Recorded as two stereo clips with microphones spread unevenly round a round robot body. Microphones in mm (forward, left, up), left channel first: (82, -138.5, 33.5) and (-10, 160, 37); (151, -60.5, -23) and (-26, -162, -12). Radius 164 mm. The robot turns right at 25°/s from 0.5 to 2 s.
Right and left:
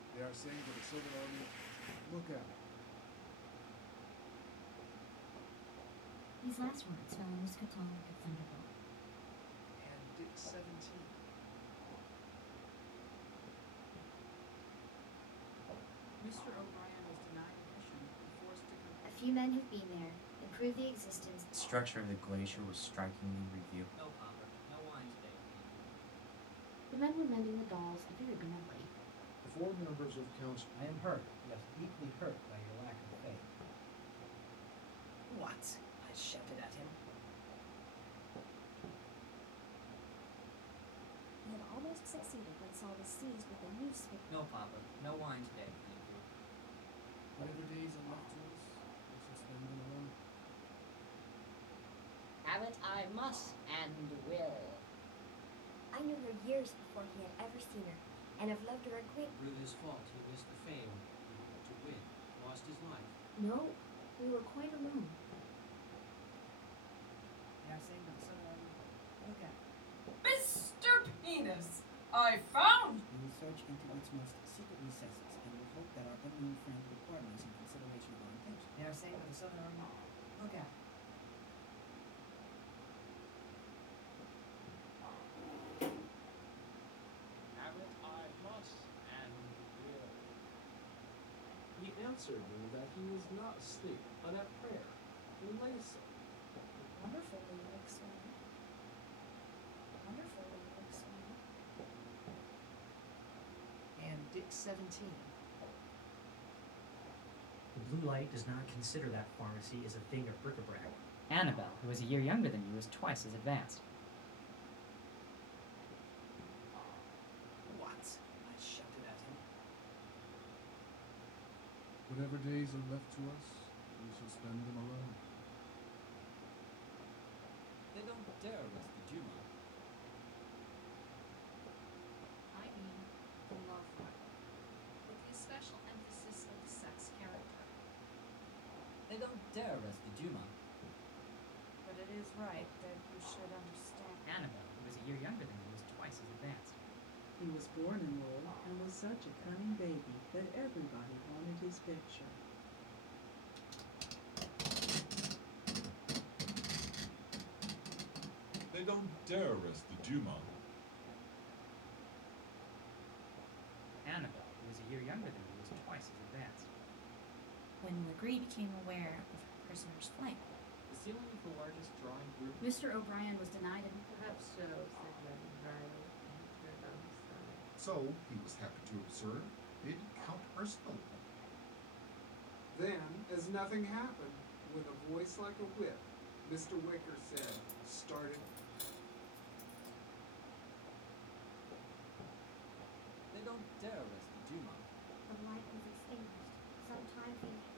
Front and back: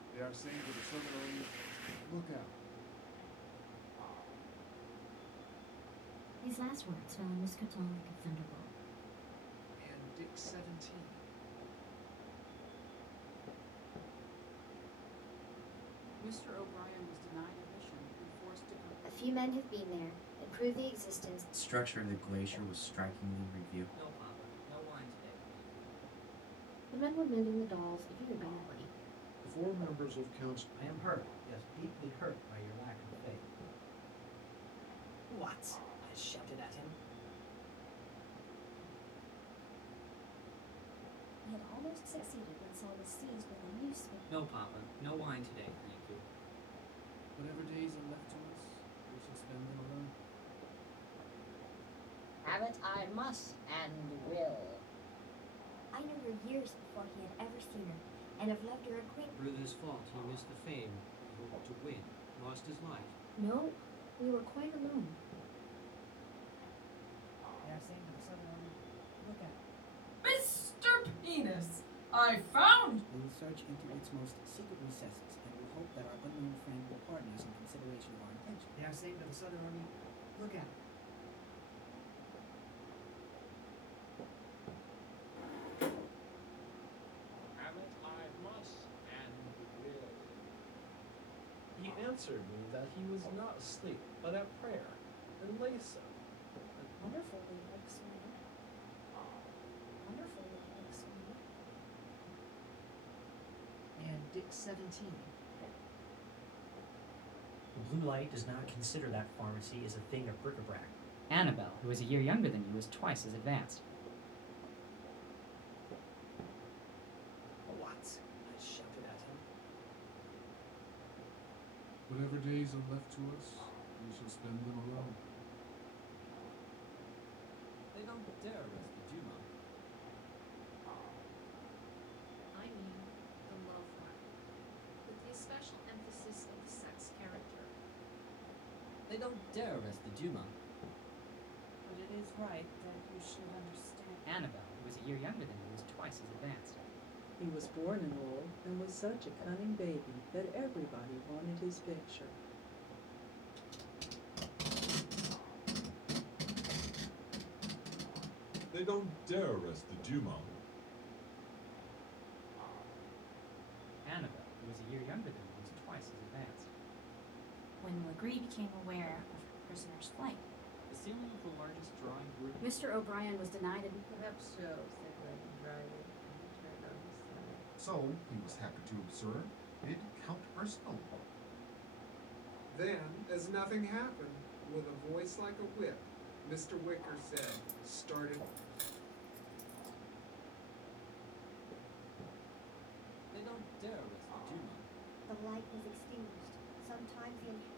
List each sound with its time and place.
0.1 s a man speaking: 45° right, 0.7 m; by 2.6 s 5° right, 0.7 m
6.4 s a woman speaking: 105° right, 1.4 m
9.8 s a man speaking: 125° right, 1.4 m
16.2 s a woman speaking: 85° right, 0.9 m
19.0 s a woman speaking: 35° right, 1.3 m
21.5 s a man speaking: 20° left, 1.2 m
23.9 s a man speaking: 170° left, 1.6 m
26.9 s a woman speaking: 145° left, 0.7 m
29.4 s a man speaking: 140° right, 0.9 m
30.8 s a man speaking: 165° left, 1.8 m
35.3 s a man speaking: 65° left, 0.8 m
41.5 s a woman speaking: 35° left, 0.7 m
44.3 s a man speaking: 145° right, 1.8 m
47.4 s a man speaking: 120° right, 0.7 m
52.4 s a man speaking: 70° left, 1.0 m
55.9 s a woman speaking: 130° left, 1.1 m
59.4 s a man speaking: 50° right, 1.4 m
63.4 s a woman speaking: 145° right, 1.5 m
67.6 s a man speaking: 85° left, 1.0 m
70.2 s a shout: straight behind, 1.4 m
73.1 s a man speaking: 110° right, 0.7 m
78.8 s a man speaking: 145° right, 1.6 m
85.4 s a drawer: 5° right, 0.6 m
87.5 s a man speaking: 35° left, 1.2 m
91.8 s a man speaking: 145° right, 1.5 m
96.9 s a woman speaking: 60° left, 1.0 m
100.0 s a woman speaking: 90° left, 1.1 m
104.0 s a man speaking: 130° left, 1.1 m
107.8 s a man speaking: 105° right, 1.4 m
111.3 s a man speaking: 115° right, 0.6 m
117.7 s a man speaking: 50° left, 0.8 m
122.1 s a man speaking: 130° right, 0.6 m
127.9 s a man speaking: 85° left, 0.6 m
132.5 s a woman speaking: 165° left, 1.1 m
139.1 s a man speaking: 25° right, 1.4 m
141.9 s a woman speaking: 155° right, 0.6 m
144.3 s a man speaking: 95° right, 0.7 m
147.4 s a woman speaking: 55° right, 1.0 m
153.6 s tape being pulled: 150° left, 0.9 m
158.7 s a man speaking: 85° left, 1.0 m
164.1 s a man speaking: 135° left, 0.7 m
167.8 s a woman speaking: 115° left, 0.7 m
170.9 s a man speaking: 175° left, 1.2 m
172.6 s a woman speaking: 75° right, 1.1 m
174.1 s a woman speaking: 165° left, 0.7 m
177.8 s a man speaking: 125° left, 1.3 m
182.7 s a woman speaking: 140° right, 1.4 m
187.4 s a dropped coin: 145° right, 1.4 m
193.3 s a man speaking: 40° left, 0.6 m
195.3 s a woman speaking: 75° right, 0.9 m